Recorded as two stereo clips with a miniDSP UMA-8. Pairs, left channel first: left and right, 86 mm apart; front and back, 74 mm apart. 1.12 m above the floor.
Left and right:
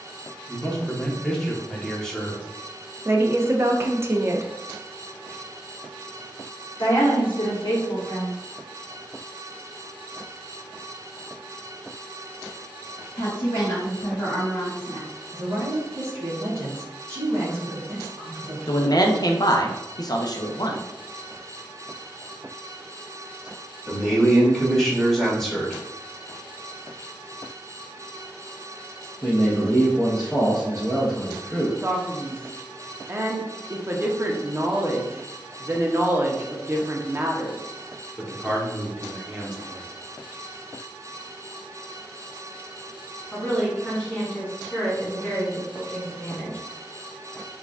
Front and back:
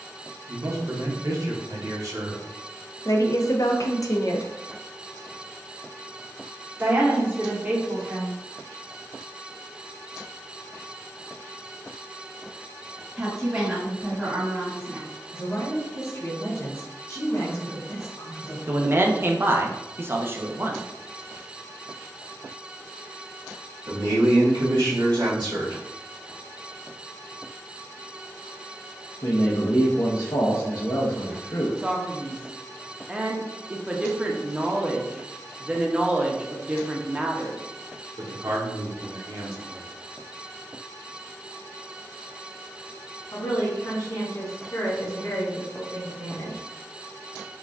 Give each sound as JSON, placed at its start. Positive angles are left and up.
{"t": 0.5, "sound": "a man speaking", "azimuth_deg": 170, "distance_m": 0.9}
{"t": 3.0, "sound": "a woman speaking", "azimuth_deg": -35, "distance_m": 0.6}
{"t": 6.8, "sound": "a woman speaking", "azimuth_deg": 115, "distance_m": 1.2}
{"t": 13.2, "sound": "a woman speaking", "azimuth_deg": 100, "distance_m": 1.3}
{"t": 15.3, "sound": "a woman speaking", "azimuth_deg": -45, "distance_m": 1.8}
{"t": 18.7, "sound": "a man speaking", "azimuth_deg": 125, "distance_m": 0.6}
{"t": 23.9, "sound": "a man speaking", "azimuth_deg": 175, "distance_m": 1.5}
{"t": 29.2, "sound": "a man speaking", "azimuth_deg": 5, "distance_m": 0.7}
{"t": 31.8, "sound": "a man speaking", "azimuth_deg": -120, "distance_m": 0.6}
{"t": 38.2, "sound": "a man speaking", "azimuth_deg": -170, "distance_m": 1.0}
{"t": 43.3, "sound": "a woman speaking", "azimuth_deg": 15, "distance_m": 1.7}